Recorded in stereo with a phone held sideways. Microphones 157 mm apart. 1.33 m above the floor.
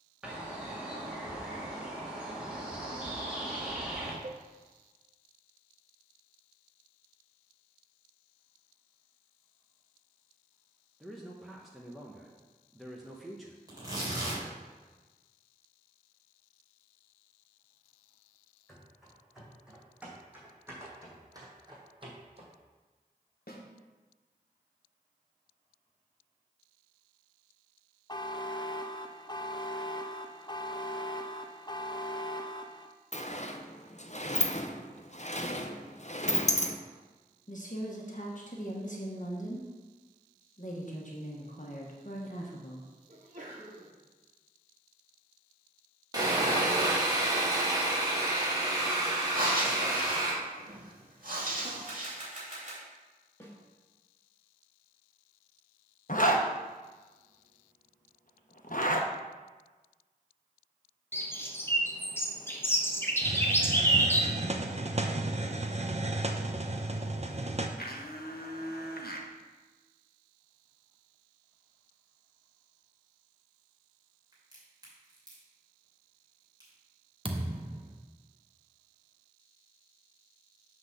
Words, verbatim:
There is no past any longer. There is no future. Monsieur is attached to the embassy in London? Lady Georgina inquired, growing affable.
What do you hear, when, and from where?
0.2 s a bird: 5° right (ahead or behind), 1.8 m
4.2 s a cowbell: 60° right (ahead or behind), 0.6 m
11.0 s a man speaking: centre (ahead or behind), 0.9 m
13.7 s tearing paper: 25° right (ahead or behind), 3.5 m
18.7 s running footsteps: 5° left (ahead or behind), 3 m; by 22.6 s 40° right (ahead or behind), 2 m
23.5 s a snare drum: 80° left, 1.3 m
28.1 s a buzzer: 25° left (ahead or behind), 0.6 m
33.1 s a sliding door: 50° left (ahead or behind), 0.6 m
37.5 s a woman speaking: 55° left (ahead or behind), 1.0 m
43.1 s a sneeze: 50° right (ahead or behind), 1.8 m
46.1 s sawing: 25° right (ahead or behind), 2 m
49.3 s breathing: 60° right (ahead or behind), 2.0 m
51.8 s a camera shutter: 50° right (ahead or behind), 3.5 m
53.4 s a snare drum: 15° left (ahead or behind), 1.5 m
56.1 s a zipper: 60° left (ahead or behind), 0.8 m
61.1 s a bird: 15° left (ahead or behind), 0.9 m
63.2 s a hiss: 45° right (ahead or behind), 0.6 m
67.8 s a blender: 80° left, 0.9 m
74.3 s a crack: 25° right (ahead or behind), 3 m
77.2 s a thud: 35° right (ahead or behind), 0.8 m